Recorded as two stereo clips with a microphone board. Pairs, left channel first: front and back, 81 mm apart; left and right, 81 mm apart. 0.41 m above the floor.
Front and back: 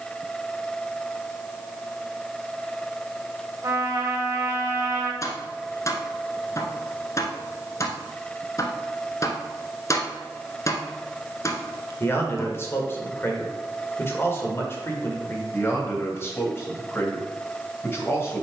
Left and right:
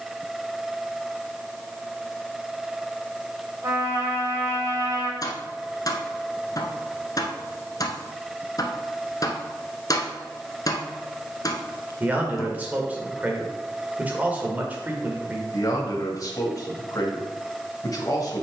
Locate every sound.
3.6 s a trumpet: 135° right, 2.5 m
5.2 s tapping: 50° left, 1.0 m
12.0 s a man speaking: 35° right, 1.5 m
15.5 s a man speaking: 55° left, 1.9 m